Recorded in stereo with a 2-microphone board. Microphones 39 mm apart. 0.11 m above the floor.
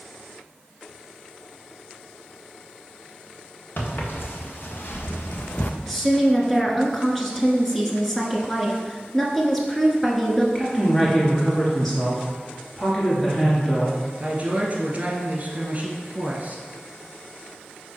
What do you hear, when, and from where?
3.8 s footsteps: 65° left (ahead or behind), 2 m; by 5.7 s 50° left (ahead or behind), 0.6 m
5.9 s a woman speaking: 10° left (ahead or behind), 1.2 m
10.6 s a woman speaking: 15° left (ahead or behind), 1.9 m
14.2 s a woman speaking: 40° right (ahead or behind), 1.3 m